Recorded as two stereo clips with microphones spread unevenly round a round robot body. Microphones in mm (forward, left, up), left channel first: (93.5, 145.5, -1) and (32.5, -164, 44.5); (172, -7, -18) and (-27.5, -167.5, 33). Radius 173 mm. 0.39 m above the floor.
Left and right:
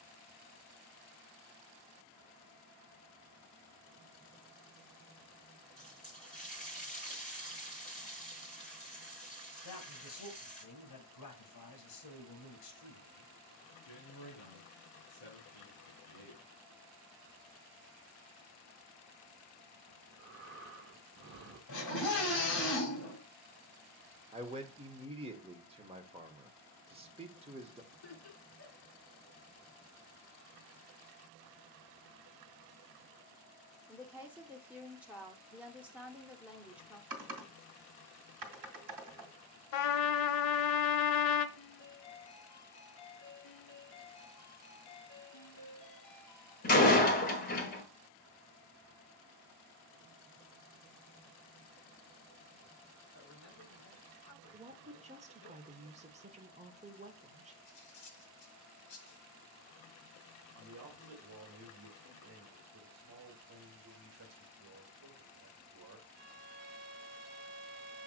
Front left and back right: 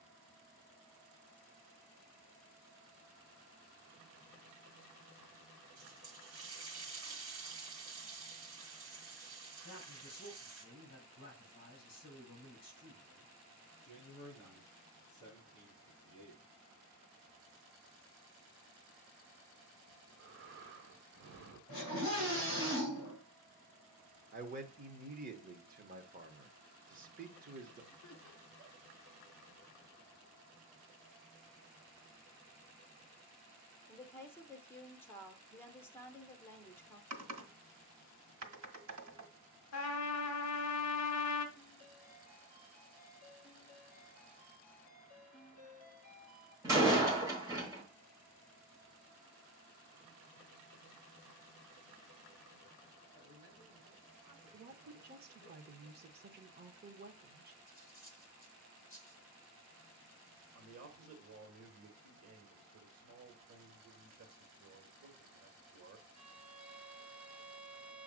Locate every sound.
5.8 s a running tap: 165° left, 1.5 m
9.6 s a man speaking: 90° left, 2 m
13.8 s a man speaking: 90° left, 5 m
19.9 s breathing: 130° right, 1.5 m
21.7 s a scream: 100° left, 3.5 m
24.3 s a man speaking: 165° right, 0.9 m
27.9 s laughter: 90° left, 5.5 m
33.9 s a woman speaking: straight ahead, 0.8 m
37.1 s typing on a keyboard: 130° right, 1.6 m
39.7 s a trumpet: 75° left, 0.9 m
41.5 s a ringtone: 95° left, 5 m
46.6 s a door slam: 130° left, 1.4 m
53.1 s a man speaking: 105° left, 2.5 m
54.5 s a woman speaking: 160° right, 0.9 m
57.7 s cutlery clinking: 95° left, 5.5 m
60.5 s a man speaking: 135° right, 1.8 m
66.2 s a violin: 45° right, 0.7 m